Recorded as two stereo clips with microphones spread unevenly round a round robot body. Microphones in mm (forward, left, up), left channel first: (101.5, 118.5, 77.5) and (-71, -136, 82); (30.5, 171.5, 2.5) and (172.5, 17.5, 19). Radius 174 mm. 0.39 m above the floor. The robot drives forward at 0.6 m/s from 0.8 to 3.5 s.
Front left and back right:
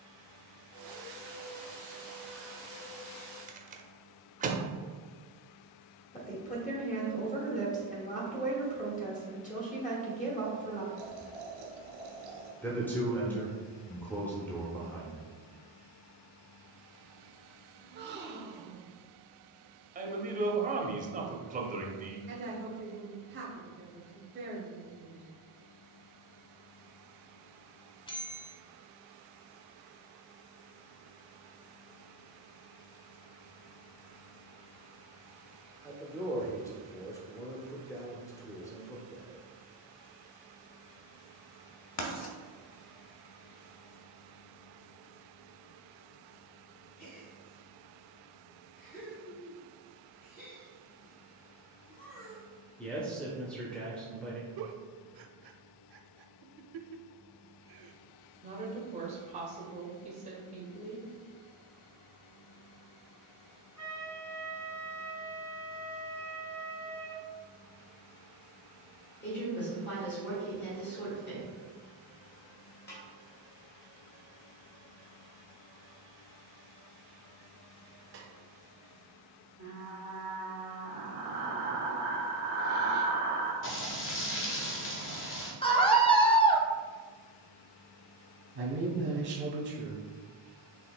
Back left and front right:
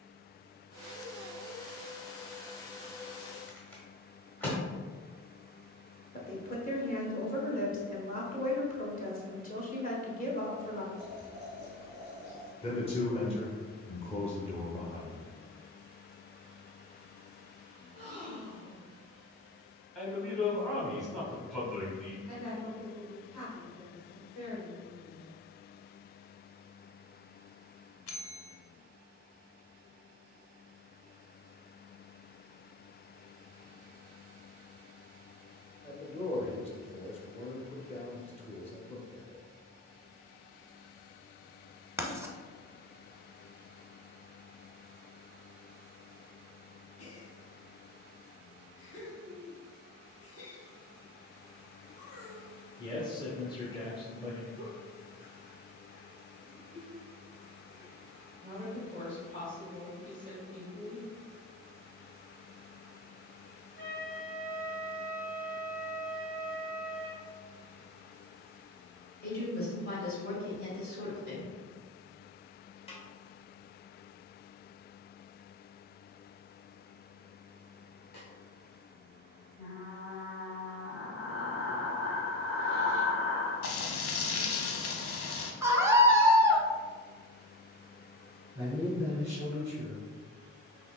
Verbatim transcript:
But they put their hands over her lips and locked away her protests until she had to give up for life. Then the two entered and closed the door behind them. I am a leader of armies, not of plundering me. And I hope you will be happy when the Conferrians see me. At the door, he was enforced, Warner put down his tools and looked at her. Yes, said Mister Jackson, biting. Not a divorce possible, he said feebly. Adrian doesn't find us working at this sort of thing. I mean that it shall be true.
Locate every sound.
3.5 s a rattle: 160° right, 0.6 m
6.1 s a woman speaking: 115° left, 1.3 m
11.0 s boiling: 125° right, 1.3 m
12.6 s a man speaking: 135° left, 0.9 m
17.8 s a gasp: 175° right, 1.0 m
19.9 s a man speaking: 150° right, 0.9 m
22.3 s a woman speaking: 150° right, 1.1 m
28.1 s a bell: 130° left, 0.6 m
35.8 s a man speaking: 125° left, 0.9 m
42.0 s writing: 35° left, 0.9 m
47.0 s a gasp: 120° left, 1.3 m
52.8 s a man speaking: 135° left, 0.8 m
54.6 s a giggle: 125° right, 0.6 m
58.4 s a woman speaking: straight behind, 1.5 m
63.8 s a flute: 135° left, 1.4 m
69.2 s a woman speaking: 105° left, 2.0 m
72.9 s a snare drum: 95° left, 1.6 m
78.1 s a snare drum: 175° right, 0.9 m
79.6 s frying: straight behind, 1.9 m
83.6 s frying: 110° left, 0.7 m
85.6 s a scream: 20° left, 0.8 m
88.5 s a man speaking: 125° right, 1.0 m